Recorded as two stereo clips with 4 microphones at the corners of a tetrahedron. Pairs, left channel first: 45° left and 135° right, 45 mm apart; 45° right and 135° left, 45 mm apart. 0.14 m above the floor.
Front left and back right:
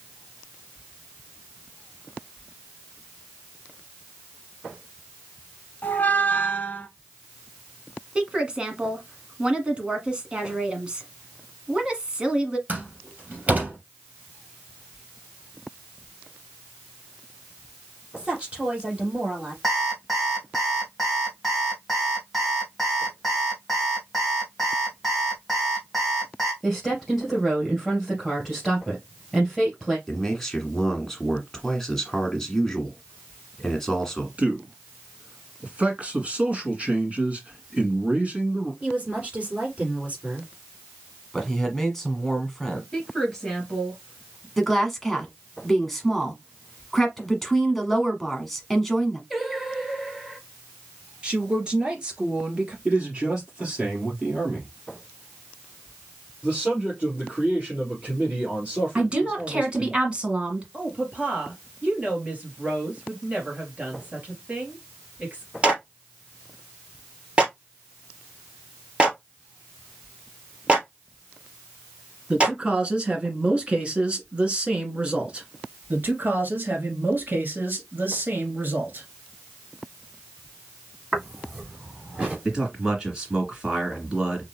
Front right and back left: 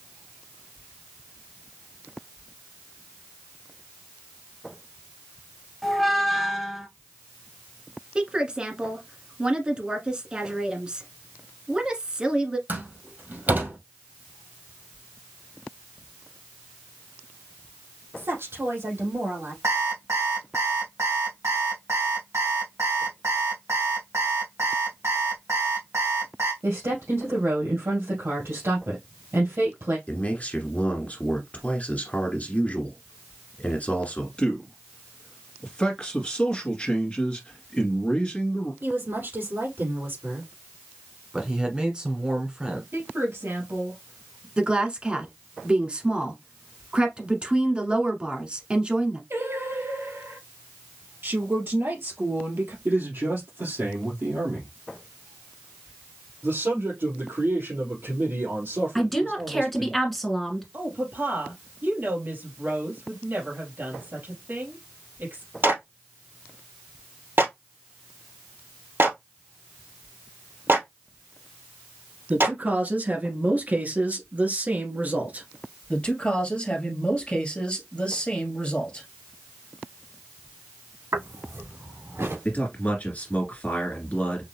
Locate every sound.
5.8 s a squeak: 45° left, 1.0 m
8.2 s a woman speaking: 175° right, 1.2 m
12.7 s a door slam: 175° left, 3 m
18.2 s a woman speaking: 160° left, 4 m
19.6 s an alarm clock: 140° left, 3 m
26.6 s a woman speaking: 140° left, 2.5 m
30.1 s a man speaking: 30° right, 1.4 m
34.4 s a man speaking: 100° right, 1.7 m
38.8 s a woman speaking: 170° left, 4 m
41.3 s a man speaking: 115° left, 1.4 m
42.9 s a woman speaking: 135° left, 3 m
44.6 s a woman speaking: 130° left, 1.1 m
49.3 s singing: 140° left, 1.0 m
51.2 s a woman speaking: 160° left, 2 m
52.9 s a man speaking: 160° left, 3 m
56.4 s a man speaking: 165° left, 3 m
59.0 s a woman speaking: 125° right, 1.5 m
60.7 s a woman speaking: 175° left, 3 m
65.6 s a clap: 165° left, 3.5 m
72.3 s a man speaking: 170° left, 1.7 m
75.9 s a man speaking: 110° right, 2 m
81.1 s footsteps: 135° left, 3.5 m; by 82.3 s 155° left, 3.5 m
82.5 s a man speaking: 70° right, 2 m